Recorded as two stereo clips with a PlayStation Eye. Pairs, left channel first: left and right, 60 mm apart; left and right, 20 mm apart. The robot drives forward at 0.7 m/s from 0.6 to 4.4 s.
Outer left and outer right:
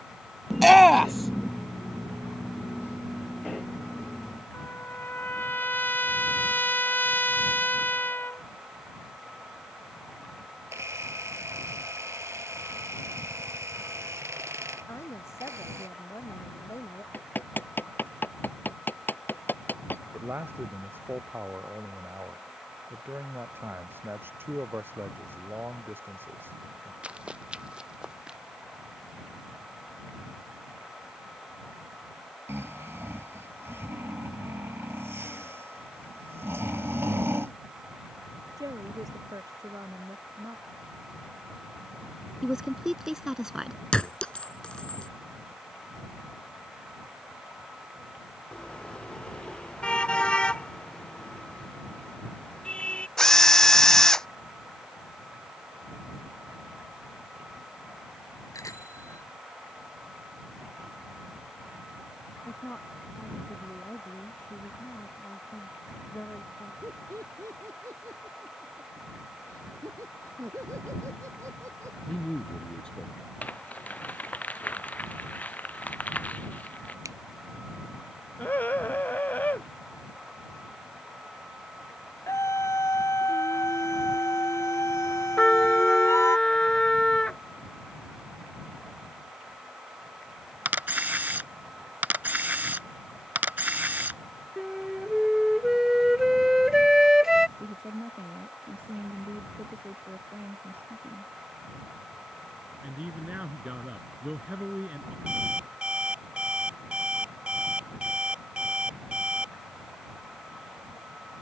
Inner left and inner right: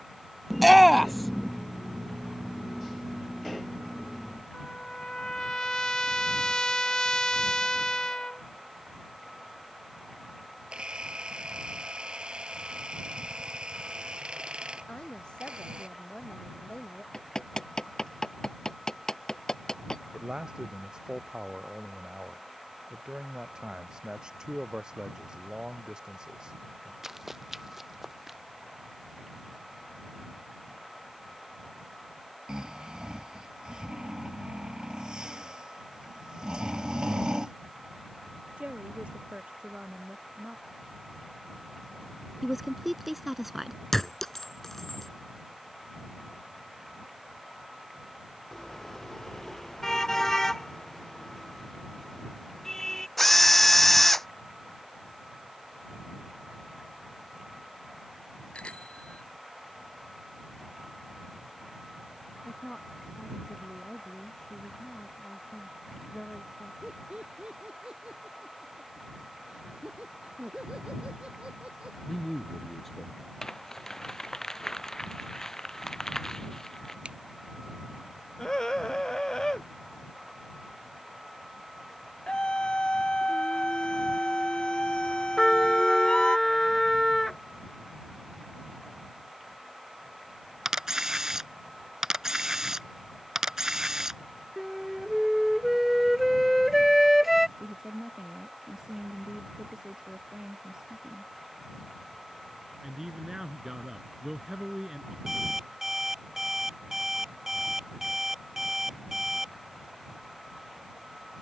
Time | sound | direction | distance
0.5 | a shout | centre (ahead or behind) | ?
4.5 | a trumpet | 30° left (ahead or behind) | ?
10.7 | a camera shutter | 55° right (ahead or behind) | ?
14.9 | a woman speaking | 50° left (ahead or behind) | ?
17.1 | hammering | 35° left (ahead or behind) | ?
20.1 | a man speaking | 40° right (ahead or behind) | ?
27.0 | running footsteps | 20° right (ahead or behind) | ?
32.5 | snoring | 45° right (ahead or behind) | ?
38.6 | a woman speaking | 80° right | ?
42.4 | a woman speaking | 10° right (ahead or behind) | ?
43.9 | a clink | 20° left (ahead or behind) | ?
48.5 | a car horn | 15° left (ahead or behind) | ?
53.2 | a drill | 10° left (ahead or behind) | ?
58.5 | a bicycle bell | 70° left (ahead or behind) | ?
62.5 | a woman speaking | 30° left (ahead or behind) | ?
66.8 | laughter | 60° right (ahead or behind) | ?
72.1 | a man speaking | 15° left (ahead or behind) | ?
73.4 | crumpling | 25° left (ahead or behind) | ?
77.0 | a finger snap | 65° right (ahead or behind) | ?
78.4 | a scream | 30° left (ahead or behind) | ?
82.3 | a scream | 50° left (ahead or behind) | ?
85.4 | a trumpet | 15° left (ahead or behind) | ?
90.7 | a camera shutter | 30° right (ahead or behind) | ?
94.6 | a flute | 10° right (ahead or behind) | ?
97.6 | a woman speaking | 35° right (ahead or behind) | ?
102.8 | a man speaking | 25° right (ahead or behind) | ?
105.3 | an alarm clock | 15° right (ahead or behind) | ?